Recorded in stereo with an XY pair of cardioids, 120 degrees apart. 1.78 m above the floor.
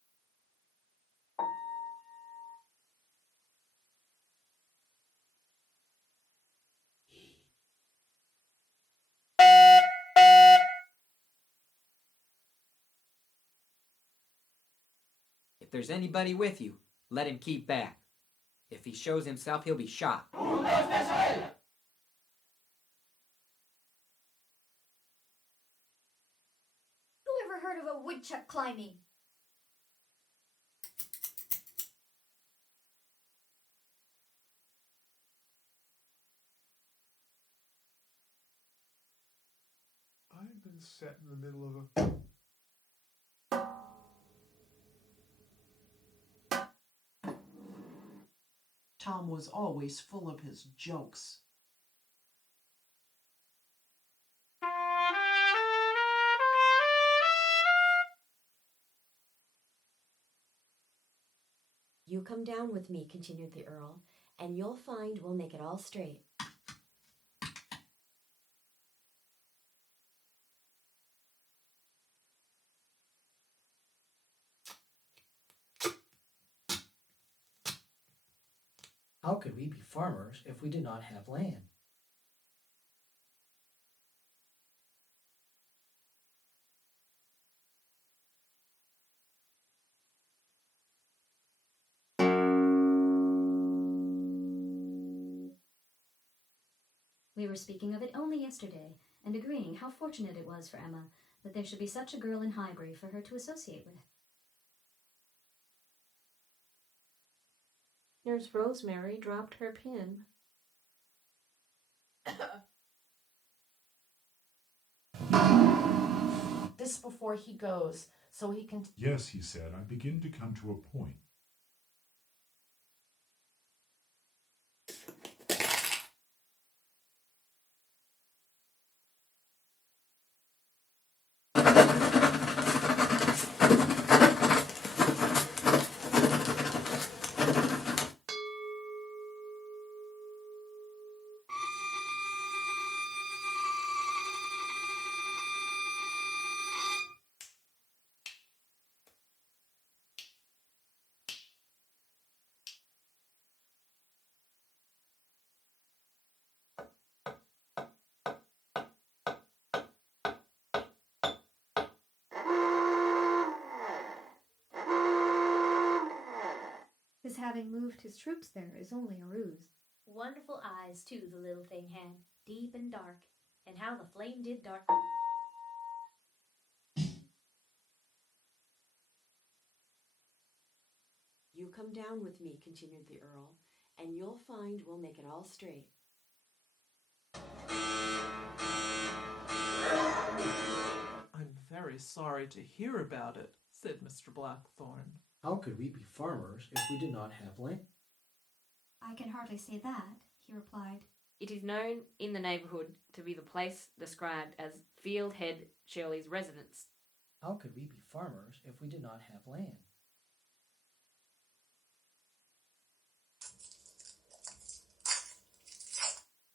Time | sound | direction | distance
1.4 | a piano | 50° left | 0.9 m
7.1 | whispering | 30° left | 0.9 m
9.4 | a fire alarm | 70° left | 0.9 m
15.6 | a man speaking | 50° left | 0.5 m
20.3 | a shout | 20° left | 1.3 m
27.3 | a woman speaking | 35° left | 1.1 m
30.8 | scissors | 35° left | 0.8 m
40.3 | a man speaking | 60° left | 0.9 m
42.0 | knocking | 25° left | 1.3 m
43.5 | a cupboard door | 55° right | 0.6 m
47.2 | a sliding door | 10° right | 0.9 m
49.0 | a woman speaking | 20° left | 1.3 m
54.6 | a trumpet | 40° left | 0.7 m
62.1 | a woman speaking | 40° right | 0.7 m
66.4 | tapping | 65° left | 1.0 m
74.7 | tape being pulled | 20° right | 0.6 m
79.2 | a man speaking | 65° left | 0.9 m
92.2 | a guitar | straight ahead | 0.7 m
97.4 | a woman speaking | 60° left | 1.0 m
108.2 | a woman speaking | 65° right | 0.7 m
112.2 | a cough | 60° right | 0.8 m
115.1 | dripping | 65° right | 0.5 m
116.8 | a woman speaking | 20° left | 1.2 m
119.0 | a man speaking | 25° left | 1.3 m
124.9 | a pop | straight ahead | 0.6 m
131.6 | writing | 40° left | 0.6 m
138.3 | a bell | 60° right | 0.7 m
141.5 | a violin | 15° right | 0.5 m
147.4 | a finger snap | 65° left | 0.7 m
156.8 | hammering | 15° left | 1.2 m
162.3 | an alarm | 30° right | 0.7 m
167.2 | a woman speaking | 5° right | 0.5 m
170.1 | a woman speaking | 15° left | 1.0 m
174.9 | a piano | 5° right | 0.7 m
177.0 | a snare drum | 5° left | 1.1 m
181.5 | a woman speaking | 20° left | 0.9 m
187.3 | an alarm | 25° left | 1.2 m
191.3 | a woman speaking | 65° left | 0.6 m
195.4 | a man speaking | 20° left | 0.8 m
196.8 | a bell | 15° left | 1.2 m
199.0 | a woman speaking | 15° left | 1.3 m
201.4 | a woman speaking | 5° left | 0.7 m
207.4 | a man speaking | 15° right | 0.8 m
213.4 | tearing paper | 45° right | 0.7 m